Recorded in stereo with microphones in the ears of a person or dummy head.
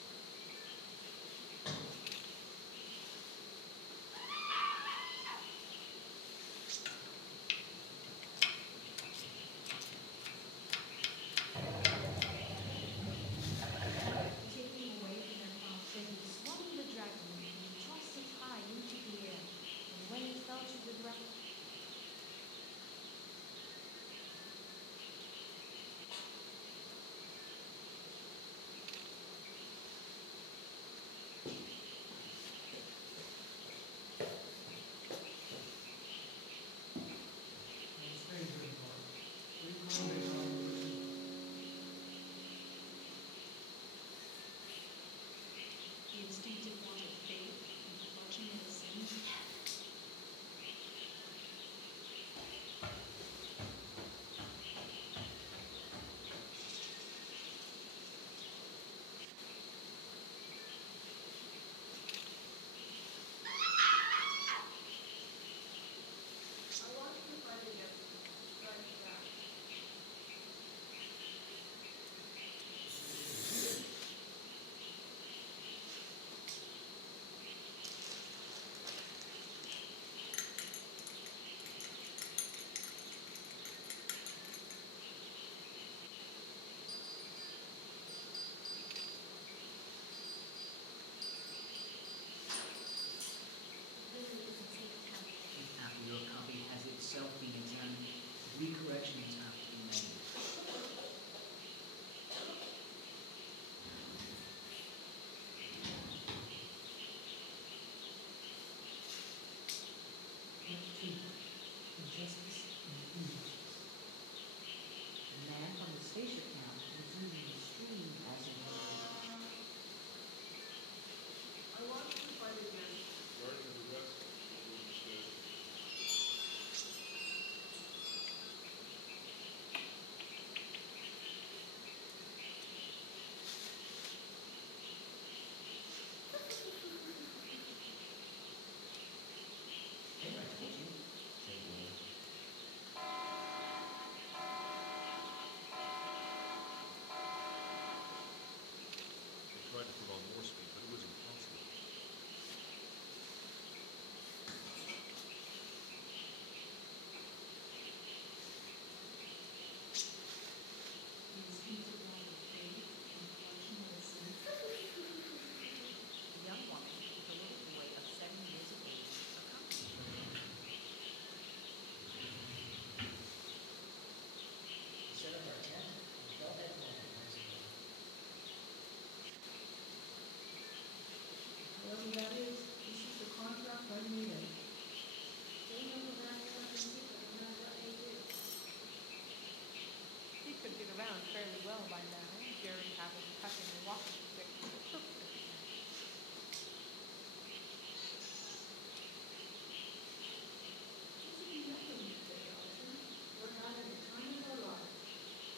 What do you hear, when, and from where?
1.6 s a sliding door: 10° left (ahead or behind), 1.0 m
4.1 s a scream: 10° right (ahead or behind), 1.0 m
6.8 s chopping: 35° left (ahead or behind), 0.6 m
11.6 s breathing: 20° right (ahead or behind), 0.5 m
14.4 s a woman speaking: 5° left (ahead or behind), 3 m
15.9 s a woman speaking: 5° left (ahead or behind), 1.1 m
26.1 s a snare drum: 25° left (ahead or behind), 1.2 m
31.4 s footsteps: 5° right (ahead or behind), 1.9 m; by 37.7 s 45° right (ahead or behind), 2.5 m
37.9 s a woman speaking: 60° left (ahead or behind), 2.0 m
40.0 s a guitar: 40° right (ahead or behind), 1.9 m
46.1 s a woman speaking: 40° left (ahead or behind), 1.3 m
49.2 s whispering: 20° right (ahead or behind), 0.7 m
52.4 s running footsteps: 45° left (ahead or behind), 1.7 m; by 56.4 s 70° right (ahead or behind), 3.5 m
56.5 s frying: 45° right (ahead or behind), 3 m
63.5 s a scream: 45° right (ahead or behind), 0.5 m
66.8 s a woman speaking: 70° right (ahead or behind), 1.9 m
72.9 s a zipper: 30° right (ahead or behind), 2.5 m
77.8 s crumpling: 15° right (ahead or behind), 0.5 m
80.3 s a bell: 60° left (ahead or behind), 0.8 m
86.9 s a bell: centre (ahead or behind), 2.5 m
92.5 s keys jangling: 65° right (ahead or behind), 1.5 m
94.0 s a woman speaking: 55° right (ahead or behind), 0.9 m
95.5 s a man speaking: 85° right, 1.0 m
100.3 s a cough: 15° right (ahead or behind), 3.5 m
103.8 s a drawer: 75° right (ahead or behind), 1.9 m
110.7 s a man speaking: 75° right (ahead or behind), 2.5 m
115.3 s a woman speaking: 65° right (ahead or behind), 0.6 m
118.6 s a blender: 60° left (ahead or behind), 1.7 m
121.7 s a woman speaking: 75° left (ahead or behind), 1.5 m
123.2 s a man speaking: 30° left (ahead or behind), 0.9 m
125.8 s a chime: 10° left (ahead or behind), 1.1 m
129.7 s a crack: 40° left (ahead or behind), 0.6 m
136.3 s laughter: 70° left (ahead or behind), 1.2 m
140.2 s a man speaking: 10° left (ahead or behind), 2.5 m
142.9 s a buzzer: 5° right (ahead or behind), 1.2 m
149.6 s a man speaking: 75° left (ahead or behind), 0.5 m
154.5 s writing: 10° left (ahead or behind), 2.5 m
161.3 s a woman speaking: 60° left (ahead or behind), 1.6 m
164.4 s laughter: 30° left (ahead or behind), 1.7 m
166.3 s a woman speaking: 65° right (ahead or behind), 0.7 m
169.8 s a drawer: 50° right (ahead or behind), 3.5 m
175.1 s a man speaking: 40° right (ahead or behind), 1.6 m
181.7 s a woman speaking: 20° left (ahead or behind), 0.9 m
185.6 s a woman speaking: 45° right (ahead or behind), 2.5 m
188.3 s a doorbell: 35° left (ahead or behind), 1.0 m
190.4 s a woman speaking: 5° right (ahead or behind), 0.6 m
194.6 s a snare drum: 70° left (ahead or behind), 2 m
197.9 s a squeak: centre (ahead or behind), 0.7 m
201.2 s a woman speaking: 35° right (ahead or behind), 3 m